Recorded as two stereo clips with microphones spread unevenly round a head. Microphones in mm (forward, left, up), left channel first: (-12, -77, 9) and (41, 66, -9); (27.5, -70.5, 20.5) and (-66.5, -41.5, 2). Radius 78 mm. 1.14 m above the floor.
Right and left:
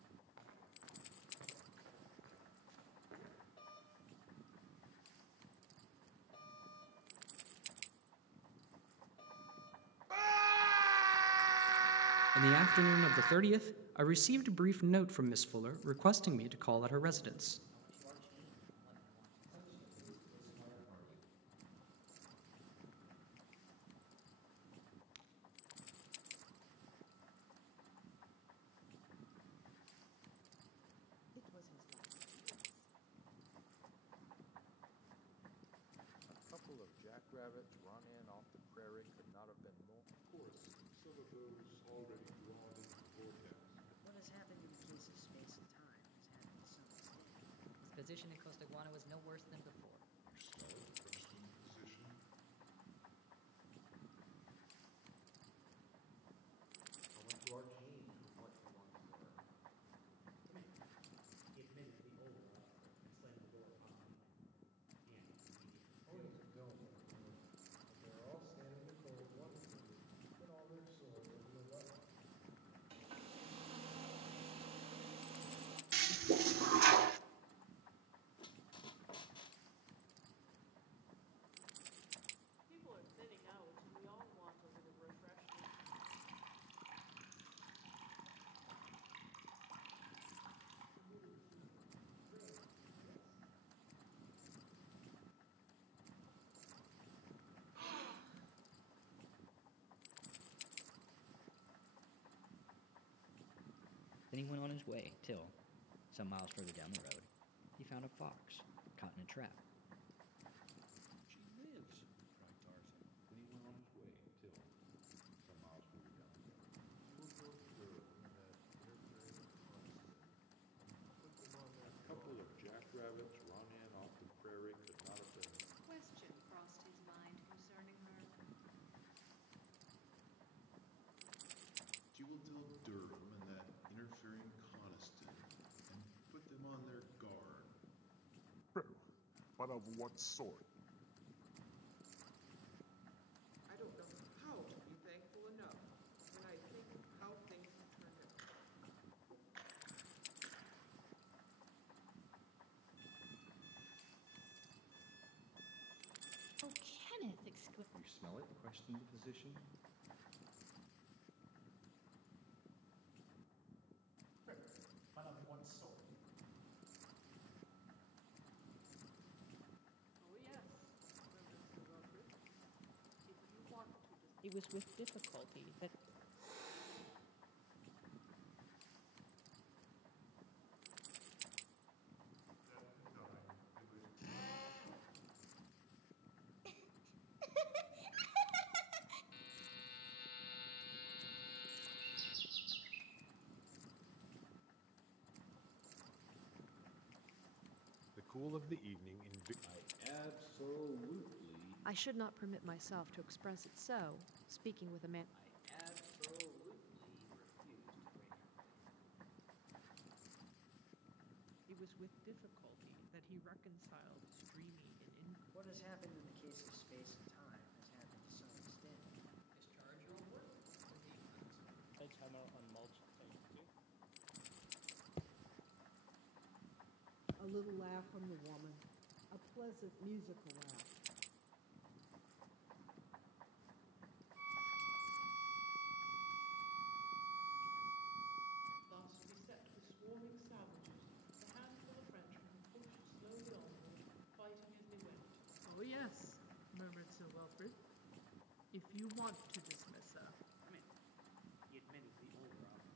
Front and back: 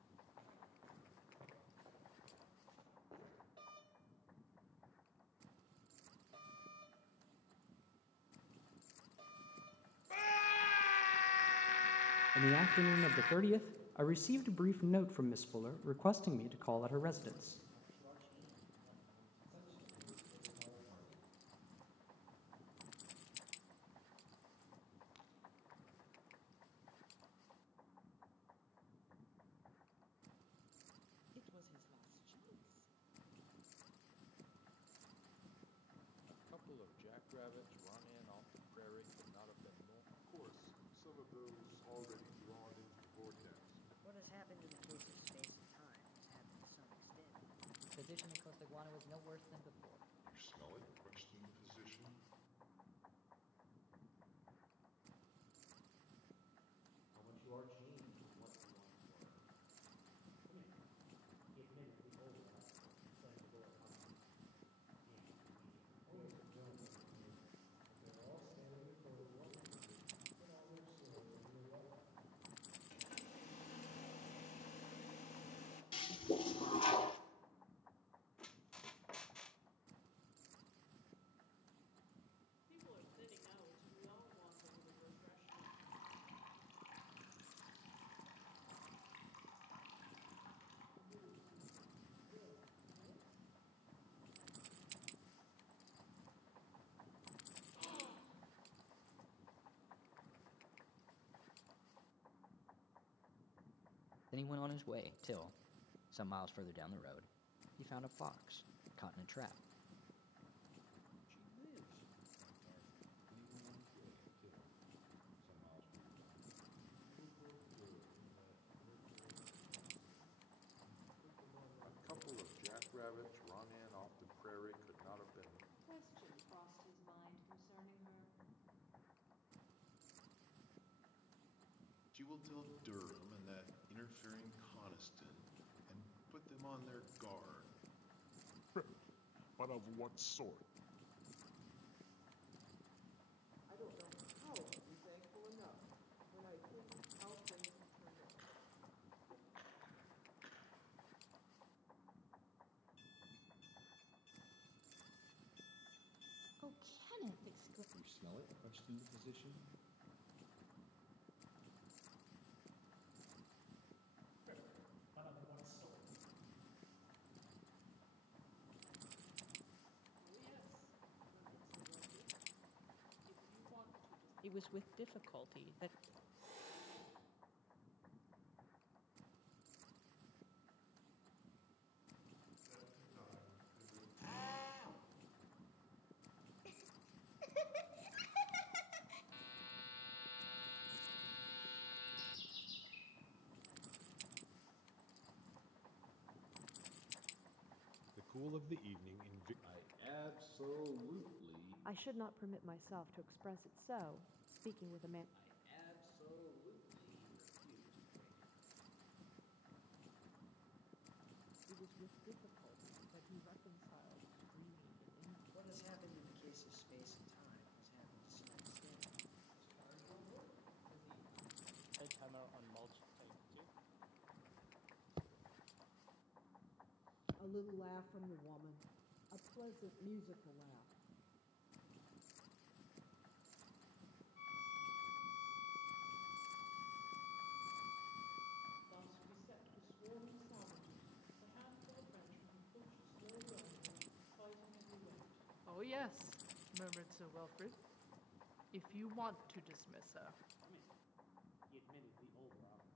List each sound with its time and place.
0.4 s footsteps: 85° left, 8.5 m; by 3.3 s 90° left, 12 m
3.6 s a doorbell: 175° right, 2.5 m
10.1 s a scream: straight ahead, 1.3 m
12.3 s a man speaking: 60° left, 0.9 m
17.7 s a man speaking: 125° left, 5.5 m
19.5 s a man speaking: 115° left, 6.5 m
25.1 s a crack: 75° left, 2 m
31.4 s a woman speaking: straight behind, 1.8 m
36.3 s a man speaking: 40° right, 1.1 m
40.1 s a man speaking: 75° right, 3.5 m
44.0 s a man speaking: 125° right, 1.5 m
47.8 s a man speaking: 90° left, 1.2 m
50.2 s a man speaking: 95° right, 5 m
57.1 s a man speaking: 35° right, 4.5 m
60.5 s a man speaking: 105° left, 3.5 m
66.1 s a man speaking: 150° left, 5.5 m
72.9 s a hair dryer: 20° left, 2.0 m
75.9 s a toilet flushing: 45° left, 0.6 m
78.4 s a squeak: 80° right, 0.8 m
82.7 s a woman speaking: 10° right, 4.5 m
85.5 s dripping: 20° left, 5 m
91.0 s a woman speaking: 100° left, 3.5 m
97.8 s a gasp: 40° left, 1.1 m
104.3 s a man speaking: 70° right, 0.6 m
111.3 s a man speaking: 25° left, 1.9 m
113.3 s a man speaking: 150° left, 2.5 m
117.0 s a man speaking: 20° right, 3.5 m
121.8 s a man speaking: 75° right, 2 m
125.7 s a woman speaking: 50° left, 3 m
132.1 s a man speaking: 100° right, 3 m
138.8 s a man speaking: 40° right, 0.6 m
143.7 s a woman speaking: 90° left, 3 m
148.4 s a splash: 80° left, 9 m
153.0 s an alarm clock: 35° right, 10 m
156.6 s a woman speaking: 115° left, 1.3 m
157.9 s a man speaking: 150° left, 1.5 m
164.5 s a man speaking: 130° left, 7 m
170.2 s a woman speaking: 150° left, 3.5 m
174.4 s a woman speaking: 55° right, 0.8 m
176.0 s a hiss: 140° left, 8.5 m
182.7 s a man speaking: 75° left, 9 m
184.2 s a drill: 80° right, 3.5 m
186.7 s laughter: 15° left, 1.5 m
189.3 s a buzzer: 85° right, 2.0 m
192.0 s a bird: 50° left, 4 m
198.2 s a man speaking: 160° left, 0.5 m
199.6 s a man speaking: 170° right, 2 m
201.8 s a woman speaking: 90° left, 0.5 m
205.3 s a man speaking: 25° right, 4.5 m
211.7 s a woman speaking: 50° left, 0.8 m
215.5 s a man speaking: 30° right, 3 m
219.6 s a man speaking: 40° left, 5.5 m
222.0 s hammering: 170° right, 0.6 m
227.4 s a woman speaking: 40° left, 0.9 m
234.4 s a violin: 5° right, 2 m
238.9 s a woman speaking: 30° left, 5.5 m
245.7 s a woman speaking: 120° right, 1.3 m
250.7 s a man speaking: 45° left, 2.5 m